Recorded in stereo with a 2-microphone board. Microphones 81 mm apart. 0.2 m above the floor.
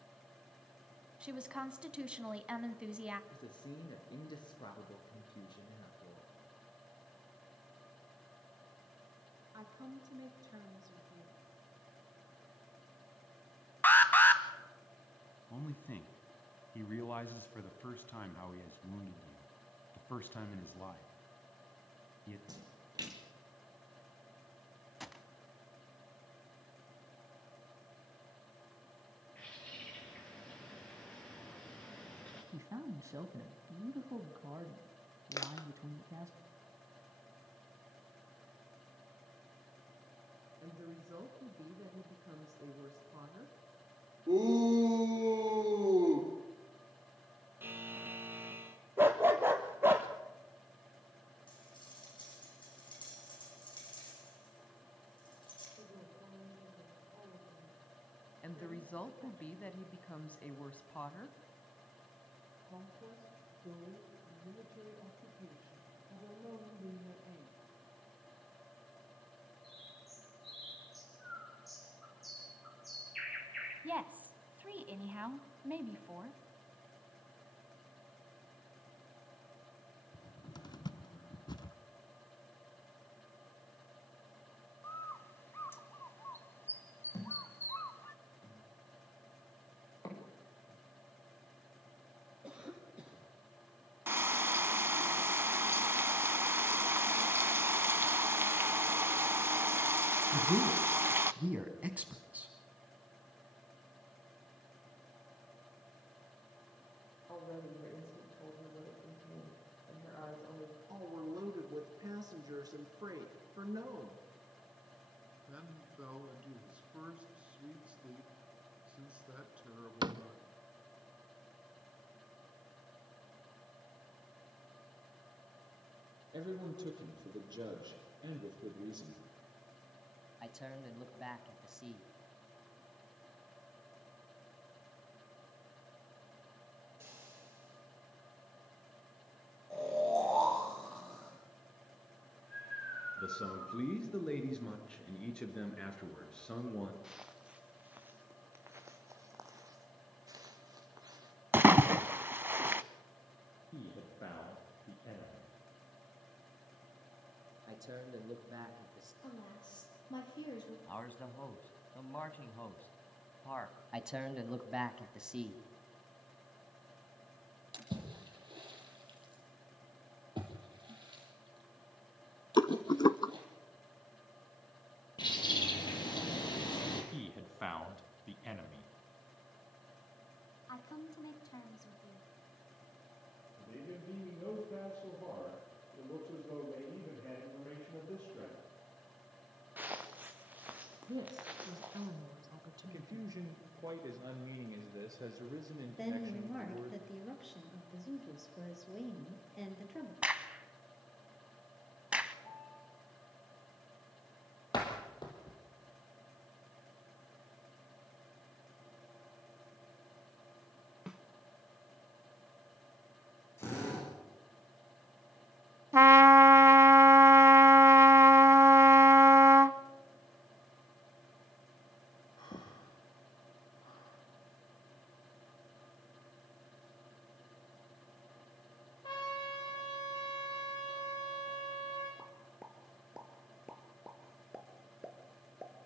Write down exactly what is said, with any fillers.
She was constitutionally unenthusiastic. It was a scene of indescribable confusion and uproar. I've come to make terms with you. Only think, he realizes for the first time how he has wounded you, the first time in his life. Yet... He found himself in a beautiful garden lying between the castles. And the result will be that he becomes a worse plotter? Ooh! And the result will be that he becomes a worse potter? Conquest, gold, and military occupation have alone been their aim. Yes, three anyhow, maybe four. We are experts. Already her instinct told her what it contained, and her eyes only... All were loaded with passengers and freight for Nome. Then fell into his first sweet sleep since that terrible night. Everyone took him for the judge, and with good reason. I turned and looked back at the sea. The song pleased the ladies much, and each of them afterwards sung one. He had found the enemy. I turned and looked back at the sea. Alas, my fears were... Ours the host, the marching host. Hark. I turned and looked back at the sea. He had found the enemy. I come to make terms with you. They've been beating those guys so hard, it looks as though they even had information of this strength. This was Eleanor's opportunity. Confusion quite as unmeaning as this has arisen in then connection with the word... Then remarked that the eruption of Vesuvius was waning, and the trouble...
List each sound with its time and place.
1.2 s a woman speaking: 15° right (ahead or behind), 1.2 m
3.3 s a man speaking: 65° left (ahead or behind), 3.5 m
9.5 s a woman speaking: 50° right (ahead or behind), 3.5 m
13.8 s an alarm: 25° left (ahead or behind), 1.2 m
15.5 s a man speaking: 25° left (ahead or behind), 1.1 m
22.5 s a splash: 55° right (ahead or behind), 3 m
25.0 s a gunshot: centre (ahead or behind), 1.0 m
29.4 s a bird: 20° left (ahead or behind), 5 m
32.5 s a man speaking: 40° right (ahead or behind), 1.3 m
35.3 s crushing: 45° left (ahead or behind), 0.9 m
40.6 s a woman speaking: 40° right (ahead or behind), 1.7 m
44.3 s a shout: 60° right (ahead or behind), 4.5 m
47.6 s a buzzer: 30° right (ahead or behind), 1.1 m
49.0 s a dog barking: 25° right (ahead or behind), 1.7 m
51.5 s cutlery clinking: 80° left, 6.5 m
55.8 s a woman speaking: 60° right (ahead or behind), 5 m
58.4 s a woman speaking: 15° left (ahead or behind), 1.2 m
62.7 s a woman speaking: 25° right (ahead or behind), 4.5 m
69.6 s a bird: centre (ahead or behind), 5 m
73.8 s a woman speaking: 20° right (ahead or behind), 1.0 m
80.1 s a cupboard door: 65° left (ahead or behind), 0.7 m
84.8 s a bird: 30° left (ahead or behind), 1.0 m
87.1 s a thud: 45° left (ahead or behind), 5.5 m
92.4 s a cough: 15° right (ahead or behind), 8 m
94.1 s frying: 30° right (ahead or behind), 0.6 m
100.3 s a man speaking: 20° right (ahead or behind), 1.8 m
107.3 s a woman speaking: 30° left (ahead or behind), 7.5 m
110.9 s a woman speaking: 50° right (ahead or behind), 4 m
115.5 s a man speaking: 15° right (ahead or behind), 2.5 m
120.0 s a cupboard door: 65° right (ahead or behind), 0.5 m
126.3 s a man speaking: 60° right (ahead or behind), 4.5 m
130.4 s a man speaking: 5° right (ahead or behind), 1.2 m
137.0 s frying: 30° right (ahead or behind), 6 m
139.7 s snoring: 5° left (ahead or behind), 9 m
143.2 s a man speaking: 10° left (ahead or behind), 3.5 m
147.0 s footsteps: 5° right (ahead or behind), 1.6 m; by 151.3 s 55° right (ahead or behind), 3 m
151.5 s a splash: 25° right (ahead or behind), 0.7 m
153.7 s a man speaking: 50° left (ahead or behind), 3.5 m
157.7 s a man speaking: 50° right (ahead or behind), 3 m
159.2 s a woman speaking: 60° left (ahead or behind), 5 m
160.9 s a man speaking: 20° left (ahead or behind), 1.3 m
163.9 s a man speaking: 10° right (ahead or behind), 1.3 m
167.7 s a splash: 75° right (ahead or behind), 3.5 m
172.6 s a rattle: 60° left (ahead or behind), 0.5 m
175.2 s a bird: 65° left (ahead or behind), 3 m
177.1 s a man speaking: centre (ahead or behind), 1.6 m
180.7 s a woman speaking: 50° left (ahead or behind), 1.7 m
183.6 s a man speaking: 25° left (ahead or behind), 6.5 m
189.8 s footsteps: 20° right (ahead or behind), 1.7 m
191.1 s a woman speaking: 55° right (ahead or behind), 1.9 m
192.8 s a man speaking: 45° right (ahead or behind), 3.5 m
196.0 s a woman speaking: centre (ahead or behind), 4 m
200.2 s a crack: 15° right (ahead or behind), 1.1 m
202.4 s a piano: 15° left (ahead or behind), 5 m
204.7 s a door slam: 60° left (ahead or behind), 4 m
211.1 s a snare drum: 10° right (ahead or behind), 0.6 m
213.6 s a drill: 30° left (ahead or behind), 9.5 m
215.9 s a trumpet: 35° right (ahead or behind), 0.6 m
222.4 s breathing: 60° left (ahead or behind), 3 m
229.0 s a trumpet: 65° left (ahead or behind), 5.5 m
232.2 s a pop: 10° right (ahead or behind), 2.0 m